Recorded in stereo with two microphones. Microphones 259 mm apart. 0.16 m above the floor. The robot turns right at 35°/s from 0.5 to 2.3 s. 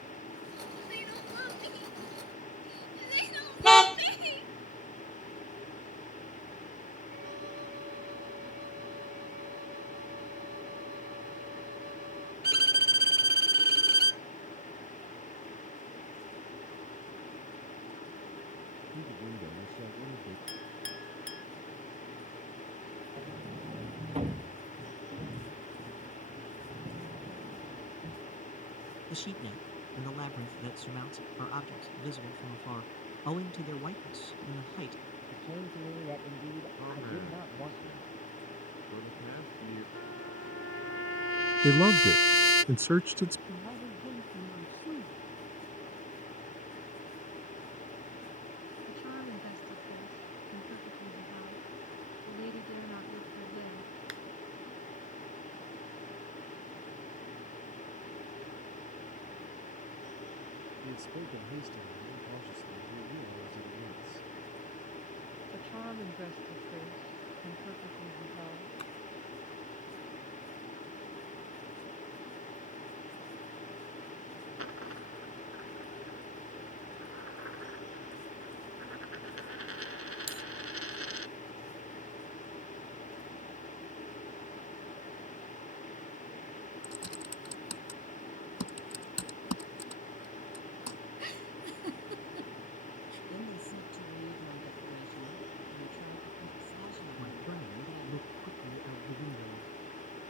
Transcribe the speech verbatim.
They don't love me. They don't love me. The sheep net and the labyrinth that surmounts it are objects visible from afar, owing to their whiteness and the height. It came to me that indeed I did not want them. For the past year. They loved it and searched its. He had spoken hastily and cautiously, and he realized it at once. The charm and breast of grace, and perfectly beheld.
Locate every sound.
0.9 s crying: 35° left (ahead or behind); by 4.5 s 65° left (ahead or behind)
3.6 s a car horn: centre (ahead or behind)
7.1 s a flute: 35° right (ahead or behind)
12.4 s a violin: 40° right (ahead or behind)
18.9 s a man speaking: 40° right (ahead or behind)
20.5 s a clink: 55° left (ahead or behind)
23.2 s a sliding door: 25° right (ahead or behind)
29.1 s a man speaking: 20° left (ahead or behind)
35.3 s a man speaking: centre (ahead or behind)
36.8 s a man speaking: 75° left (ahead or behind)
40.0 s a trumpet: 60° left (ahead or behind)
41.6 s a man speaking: 10° right (ahead or behind)
43.5 s a man speaking: 5° left (ahead or behind)
48.9 s a woman speaking: 65° left (ahead or behind)
54.1 s a finger snap: 55° right (ahead or behind)
60.8 s a man speaking: 65° right (ahead or behind)
65.5 s a woman speaking: 5° right (ahead or behind)
68.8 s a splash: 25° left (ahead or behind)
74.6 s a dropped coin: 60° right (ahead or behind)
80.3 s a bell: 20° right (ahead or behind)
86.8 s typing on a keyboard: 75° left (ahead or behind)
91.2 s a giggle: 30° right (ahead or behind)
93.3 s a woman speaking: 70° left (ahead or behind)
97.2 s a man speaking: 70° left (ahead or behind)